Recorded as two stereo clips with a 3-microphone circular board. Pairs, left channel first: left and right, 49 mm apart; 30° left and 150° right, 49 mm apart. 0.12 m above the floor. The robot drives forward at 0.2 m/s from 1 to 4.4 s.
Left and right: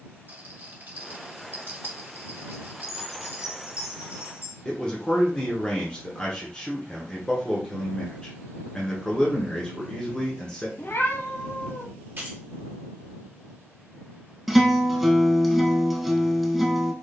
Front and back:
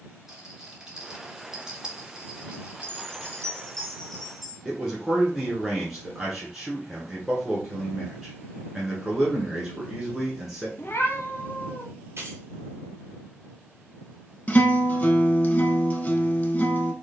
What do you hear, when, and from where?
0.3 s a rattle: 75° right, 1.2 m; by 3.5 s 110° right, 1.2 m
2.9 s a chime: 100° left, 1.1 m; by 4.5 s 115° left, 1.2 m
4.7 s a man speaking: 140° left, 1.2 m
10.8 s a cat meowing: 65° left, 0.7 m
12.2 s keys jangling: 130° right, 1.6 m
14.5 s a guitar: 5° right, 0.7 m